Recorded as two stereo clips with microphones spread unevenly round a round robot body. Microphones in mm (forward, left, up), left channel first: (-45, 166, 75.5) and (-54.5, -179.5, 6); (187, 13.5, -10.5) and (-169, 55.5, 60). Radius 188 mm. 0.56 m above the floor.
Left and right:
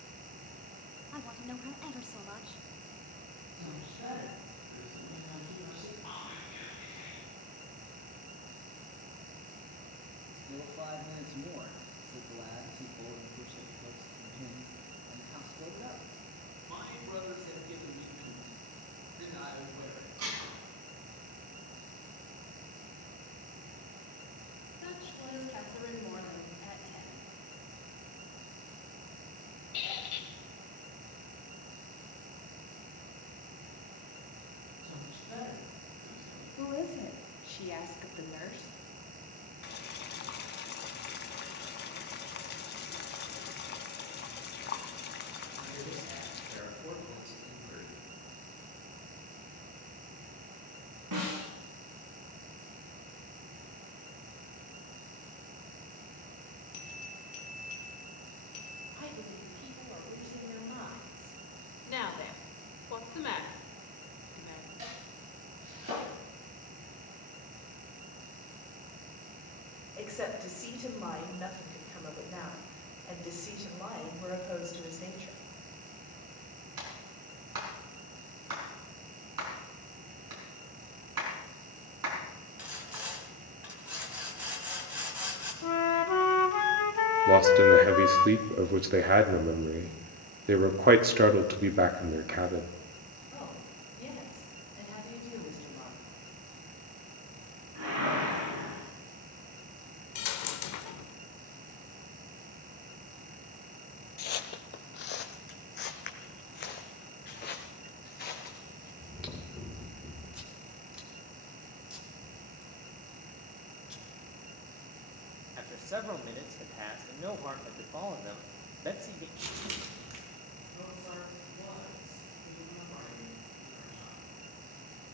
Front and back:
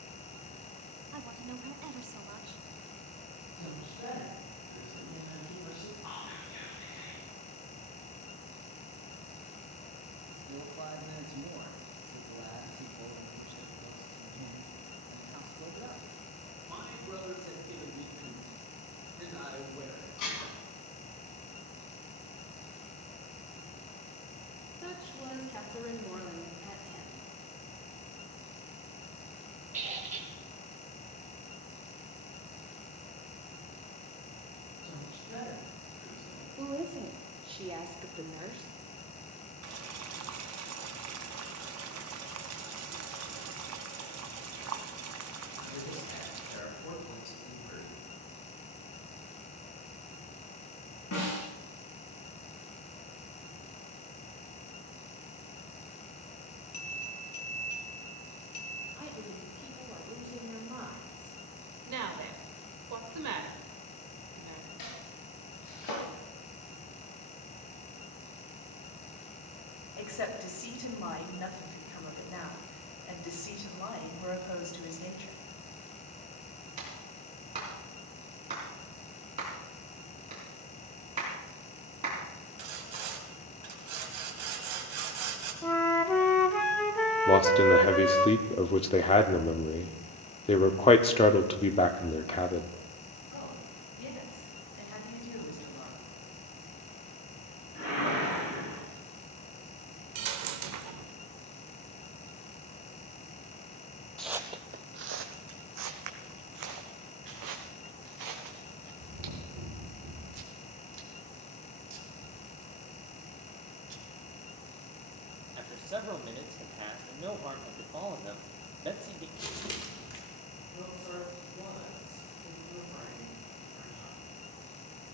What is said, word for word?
I want to know her ever so much. So sad. Still five minutes more. Said the lad as he pulled and pushed the post and pins and the top pulled it up. My brother said give me pins. Then I would wear it. Bachelor Catherine Moreland at ten. So much better. Who is it? She asked of the nurse. For this ad, there are four points of inquiry. I believe people are losing their minds. Now then, what's the matter? Demanded. Except deceit and lying, nothing could come of it now, and deceit and lying were opposed to his nature. Lost in the heavy sleep of which they had no memory, they were quite startled to be back in their cabin. Oh, yes, and how do you do, Mister Mark? After several minutes had passed and no harm had befallen them, Betsy began. Mozart was a good writer, dear child.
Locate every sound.
1.1 s a woman speaking: 170° right, 1.2 m
3.5 s a woman speaking: 50° right, 9 m
6.0 s whispering: 15° left, 3.5 m
10.3 s a man speaking: 160° right, 3 m
16.7 s a man speaking: 100° right, 6 m
20.2 s dishes clattering: 45° right, 4 m
24.8 s a woman speaking: 75° left, 4.5 m
29.7 s a squeak: 100° left, 2.5 m
34.8 s a woman speaking: 70° right, 9 m
36.6 s a woman speaking: 95° left, 1.8 m
39.6 s boiling: 145° left, 0.8 m
45.6 s a man speaking: 20° right, 7 m
51.1 s a snare drum: 55° right, 9.5 m
56.7 s a bell: 35° left, 4 m
59.0 s a woman speaking: 100° right, 3.5 m
61.9 s a woman speaking: 130° left, 2 m
64.8 s chopping: 35° right, 7 m
70.0 s a woman speaking: 5° right, 3 m
76.8 s a clap: 115° right, 5 m
82.6 s sawing: 175° right, 2.5 m
85.6 s a flute: 65° left, 1.1 m
87.3 s a man speaking: 60° right, 1.0 m
93.3 s a woman speaking: 10° left, 7.5 m
97.8 s a whoosh: 65° right, 8 m
100.2 s a dropped coin: 130° left, 0.8 m
104.2 s footsteps: 95° left, 0.6 m; by 108.9 s 150° left, 3.5 m
109.0 s chewing: 175° right, 2.5 m
115.6 s a man speaking: 105° right, 1.2 m
119.4 s crumpling: 75° right, 2 m
120.7 s a man speaking: 80° right, 9 m